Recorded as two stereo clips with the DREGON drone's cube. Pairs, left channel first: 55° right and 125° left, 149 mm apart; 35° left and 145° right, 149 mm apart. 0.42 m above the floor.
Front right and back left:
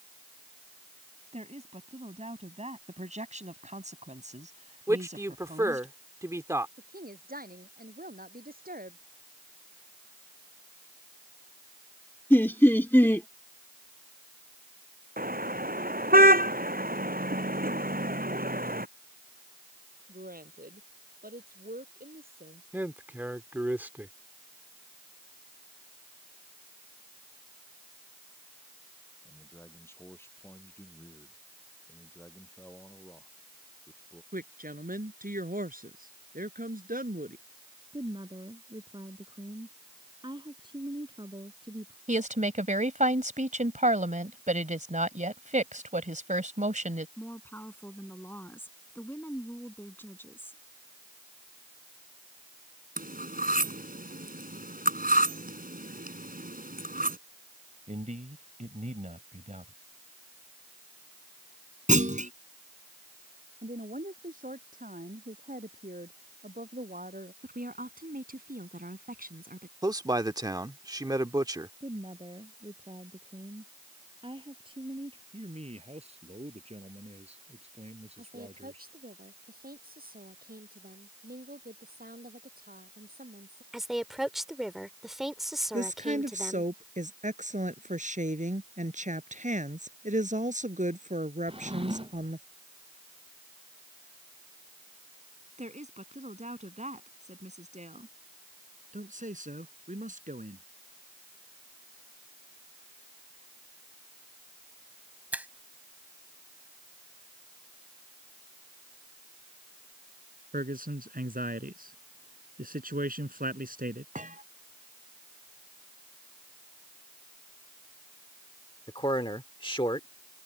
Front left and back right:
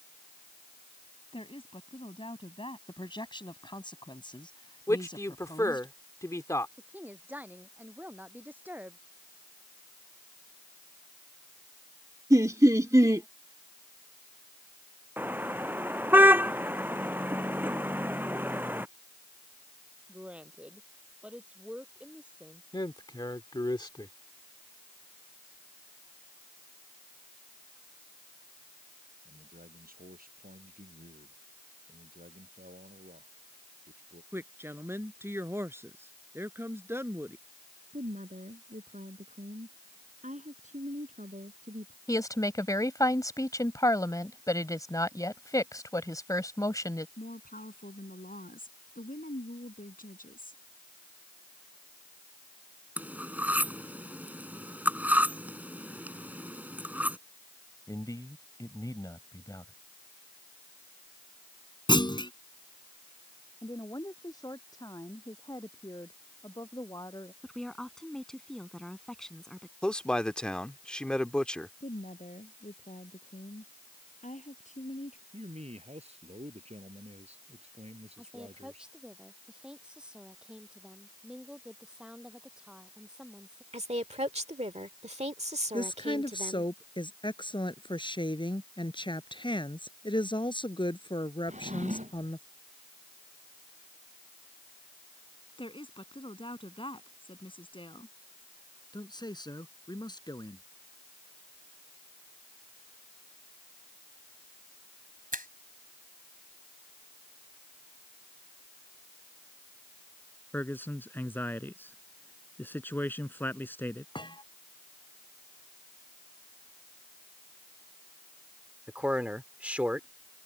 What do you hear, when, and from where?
1.3 s a woman speaking: 85° left
2.9 s a man speaking: 90° left
4.9 s a man speaking: 80° left
6.8 s a woman speaking: 135° left
12.3 s laughter: 115° right
15.2 s a car horn: 135° left
20.1 s a woman speaking: 130° left
22.7 s a man speaking: 60° left
29.2 s a man speaking: 130° right
34.3 s a woman speaking: 140° left
37.9 s a woman speaking: straight behind
42.1 s a woman speaking: 100° left
47.2 s a woman speaking: 20° left
53.0 s cutlery clinking: 135° left
57.9 s a man speaking: 100° left
61.9 s a clunk: 95° left
63.6 s a woman speaking: 100° left
67.4 s a woman speaking: 120° left
69.8 s a man speaking: 110° left
71.8 s a woman speaking: 70° left
75.3 s a man speaking: 170° left
78.2 s a woman speaking: 130° left
83.7 s a woman speaking: 150° right
85.7 s a woman speaking: 90° left
91.5 s a drawer: 175° left
95.6 s a woman speaking: 90° left
98.9 s a man speaking: 95° left
105.3 s a finger snap: 155° right
110.5 s a man speaking: 110° left
114.2 s a thud: 95° left
118.9 s a man speaking: 70° right